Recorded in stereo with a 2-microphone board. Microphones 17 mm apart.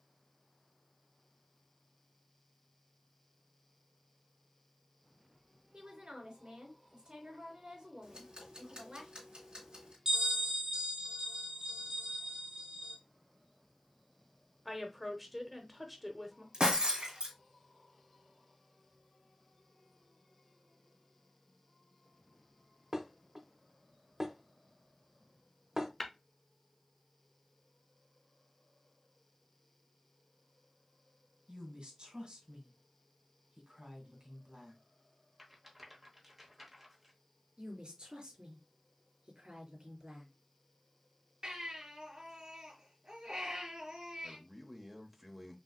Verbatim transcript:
He was an honest man, as tender-hearted as a woman, and to the last... I approached it and touched it with my... You mistrust me, he cried, looking blank. You mistrust me, he cried, looking blank. I really am feeling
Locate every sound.
5.7 s a woman speaking: 65° right (ahead or behind), 3.5 m
8.0 s ticking: 65° right (ahead or behind), 3 m
10.1 s a bell: 50° right (ahead or behind), 1.8 m
14.7 s a woman speaking: 5° right (ahead or behind), 0.8 m
16.5 s breaking glass: 60° right (ahead or behind), 2.5 m
22.9 s dishes clattering: 30° right (ahead or behind), 0.8 m
26.0 s tapping: 10° left (ahead or behind), 1.3 m
31.5 s a woman speaking: 70° right (ahead or behind), 2.5 m
35.4 s a rattle: 15° right (ahead or behind), 1.2 m
37.6 s a woman speaking: 70° right (ahead or behind), 3 m
41.4 s a baby crying: 60° right (ahead or behind), 3.5 m
44.2 s a man speaking: 15° right (ahead or behind), 0.9 m